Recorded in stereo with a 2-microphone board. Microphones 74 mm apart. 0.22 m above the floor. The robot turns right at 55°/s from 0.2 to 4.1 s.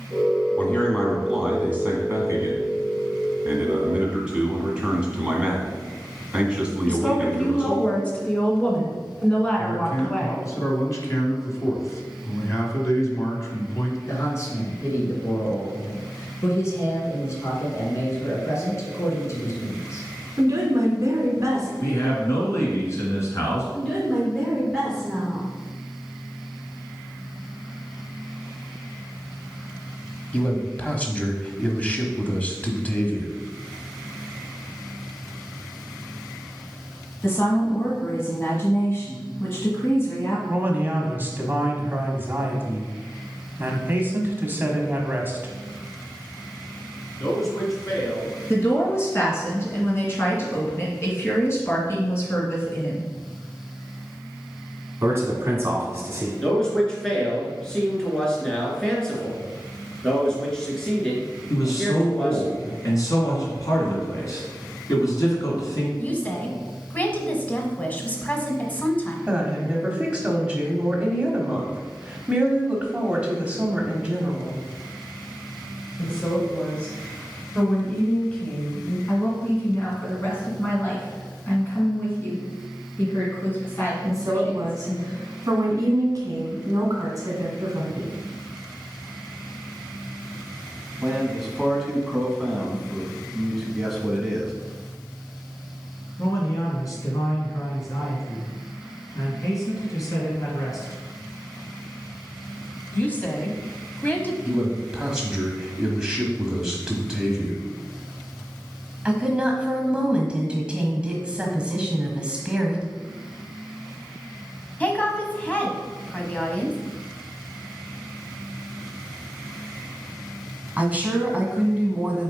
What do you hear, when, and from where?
0.6 s a man speaking: 145° left, 1.7 m; by 7.9 s 20° right, 1.7 m
6.9 s a woman speaking: 15° left (ahead or behind), 1.8 m
9.6 s a man speaking: 40° left (ahead or behind), 1.4 m
14.1 s a man speaking: 40° left (ahead or behind), 2 m
20.4 s a woman speaking: 40° right (ahead or behind), 1.9 m
21.8 s a man speaking: 40° left (ahead or behind), 2.5 m
23.7 s a woman speaking: 5° left (ahead or behind), 2.5 m
30.3 s a man speaking: 20° left (ahead or behind), 1.0 m
37.2 s a woman speaking: 35° left (ahead or behind), 1.4 m
40.5 s a man speaking: 25° right (ahead or behind), 1.2 m
47.2 s a man speaking: 50° left (ahead or behind), 2.0 m
48.5 s a woman speaking: 35° left (ahead or behind), 2.5 m
55.0 s a man speaking: 30° right (ahead or behind), 2 m
56.4 s a man speaking: 10° left (ahead or behind), 2.5 m
61.5 s a man speaking: 50° left (ahead or behind), 2.5 m
66.0 s a woman speaking: 25° left (ahead or behind), 1.2 m
69.3 s a woman speaking: 15° right (ahead or behind), 1.3 m
76.0 s a woman speaking: 20° left (ahead or behind), 1.5 m
79.1 s a woman speaking: 30° left (ahead or behind), 2 m
84.0 s a woman speaking: 50° right (ahead or behind), 2 m
91.0 s a man speaking: 5° right (ahead or behind), 1.6 m
96.2 s a man speaking: 50° left (ahead or behind), 2.5 m
102.9 s a woman speaking: 25° left (ahead or behind), 1.1 m
104.5 s a man speaking: 10° right (ahead or behind), 1.3 m
109.0 s a woman speaking: 15° right (ahead or behind), 1.3 m
114.8 s a woman speaking: 20° left (ahead or behind), 1.1 m
120.8 s a woman speaking: 15° right (ahead or behind), 1.1 m